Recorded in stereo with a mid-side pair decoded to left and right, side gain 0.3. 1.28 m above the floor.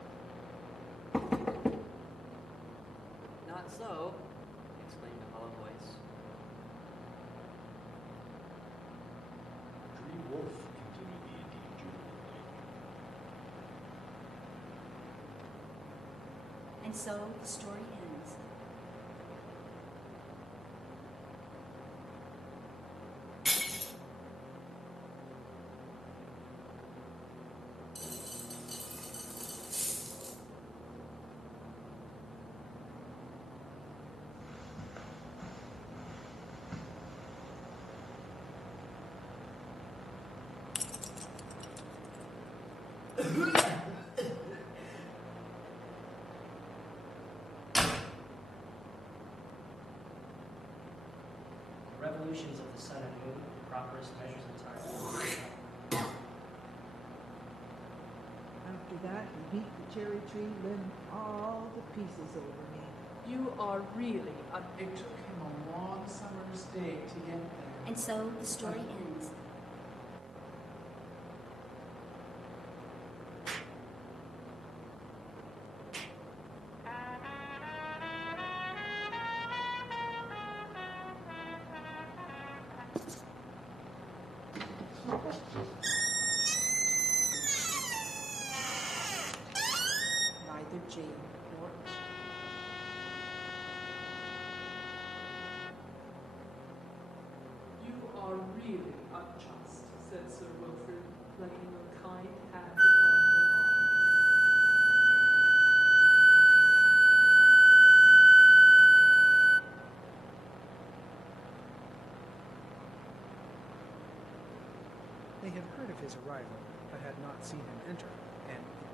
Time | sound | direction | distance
1.1 | knocking | 5° left | 2.0 m
3.5 | a man speaking | straight ahead | 3 m
10.0 | a man speaking | 15° right | 4.5 m
16.8 | a woman speaking | 50° right | 3 m
23.4 | breaking glass | 25° left | 1.3 m
27.9 | a dropped coin | 20° right | 7.5 m
34.3 | footsteps | 15° right | 6.5 m
40.8 | keys jangling | 35° left | 1.0 m
43.2 | a cough | 30° right | 3.5 m
47.8 | a door slam | 20° right | 5.5 m
51.9 | a man speaking | 55° right | 6.5 m
54.8 | throat clearing | 30° right | 3.5 m
58.6 | a woman speaking | 55° right | 1.0 m
63.2 | a woman speaking | 40° left | 1.8 m
64.8 | a woman speaking | 30° right | 9.5 m
67.8 | a woman speaking | 20° right | 3 m
73.5 | an explosion | 60° right | 0.5 m
76.8 | a trumpet | 20° left | 2.5 m
83.0 | writing | 35° right | 0.8 m
84.5 | a squeak | 60° right | 1.2 m
90.4 | a woman speaking | 50° right | 1.8 m
91.8 | a trumpet | 55° left | 0.9 m
97.8 | a woman speaking | 30° right | 4.5 m
102.8 | a flute | 20° right | 0.5 m
115.4 | a man speaking | 30° right | 0.9 m